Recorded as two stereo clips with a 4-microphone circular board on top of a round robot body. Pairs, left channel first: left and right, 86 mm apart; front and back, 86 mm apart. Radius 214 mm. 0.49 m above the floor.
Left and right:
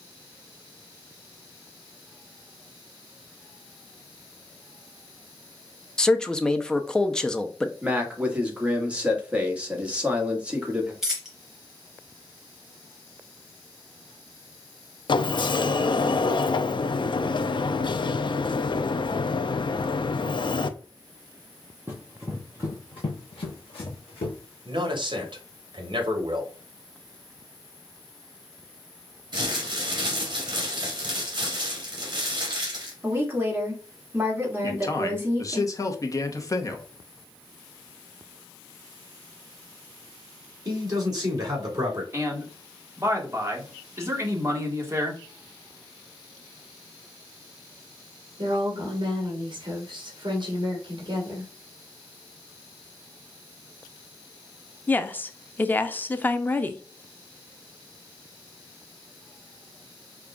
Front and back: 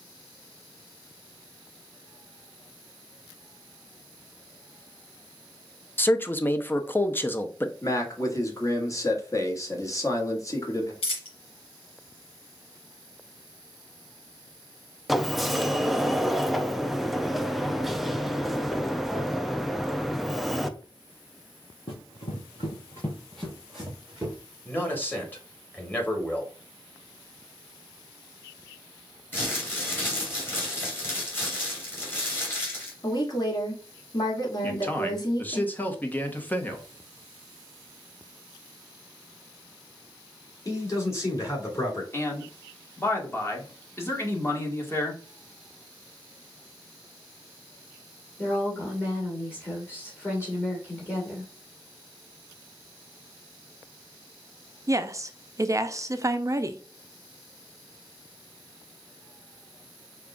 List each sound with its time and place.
6.0 s a man speaking: 20° left, 0.8 m
7.8 s a man speaking: 20° right, 1.6 m
11.0 s a dropped coin: 5° right, 0.8 m
15.1 s a sliding door: 90° left, 0.6 m
21.9 s running footsteps: 25° right, 0.7 m; by 24.4 s 105° left, 1.4 m
24.6 s a man speaking: 65° right, 1.7 m
29.3 s crumpling: 60° right, 2.5 m
33.0 s a woman speaking: 30° right, 2.0 m
34.6 s a man speaking: 60° left, 1.1 m
40.6 s a man speaking: 50° right, 2.5 m
42.1 s a man speaking: 45° right, 1.6 m
48.4 s a woman speaking: 60° right, 1.7 m
54.9 s a woman speaking: 150° left, 0.7 m